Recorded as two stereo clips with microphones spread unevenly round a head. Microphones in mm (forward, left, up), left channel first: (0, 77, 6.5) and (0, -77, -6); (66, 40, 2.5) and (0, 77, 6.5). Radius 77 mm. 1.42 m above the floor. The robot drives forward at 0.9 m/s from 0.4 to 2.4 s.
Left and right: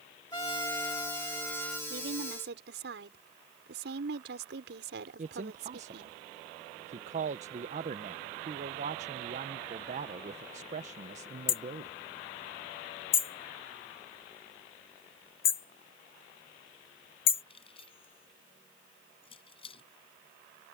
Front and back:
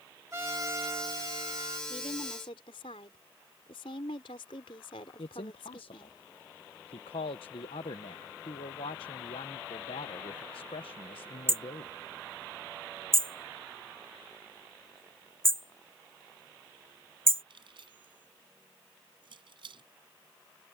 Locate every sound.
0.3 s a trumpet: 130° left; by 1.8 s 165° left
1.9 s a woman speaking: 65° right; by 6.2 s 70° right
5.2 s a man speaking: 45° right
11.5 s hammering: 100° left
17.5 s keys jangling: 145° left